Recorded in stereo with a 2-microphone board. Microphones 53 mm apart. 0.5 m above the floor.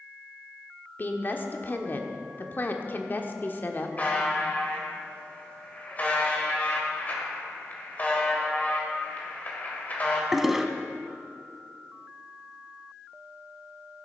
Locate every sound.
1.0 s a woman speaking: 40° left (ahead or behind), 1.0 m
4.0 s a buzzer: 30° left (ahead or behind), 2 m
10.3 s a toilet flushing: 5° right (ahead or behind), 0.8 m